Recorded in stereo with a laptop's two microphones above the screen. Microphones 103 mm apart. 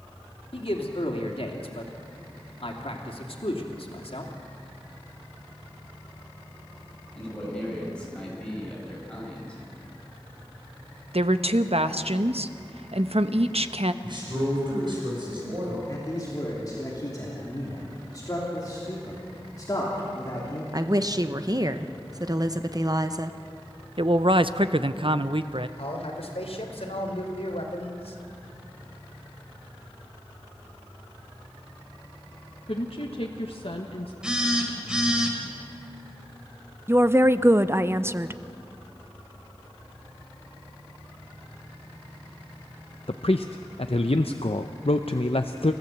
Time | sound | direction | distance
0.5 | a man speaking | 60° left (ahead or behind) | 2.5 m
7.1 | a man speaking | 10° left (ahead or behind) | 6 m
11.1 | a woman speaking | 70° right (ahead or behind) | 1.0 m
14.0 | a man speaking | 50° right (ahead or behind) | 5.5 m
15.9 | a man speaking | 35° left (ahead or behind) | 3 m
20.7 | a woman speaking | 35° right (ahead or behind) | 0.6 m
24.0 | a man speaking | 55° right (ahead or behind) | 0.7 m
25.8 | a man speaking | 70° left (ahead or behind) | 3.5 m
32.7 | a woman speaking | 65° left (ahead or behind) | 1.5 m
34.2 | a phone buzzing | 5° right (ahead or behind) | 2.5 m
36.9 | a woman speaking | 25° right (ahead or behind) | 0.5 m
43.1 | a man speaking | 65° left (ahead or behind) | 0.6 m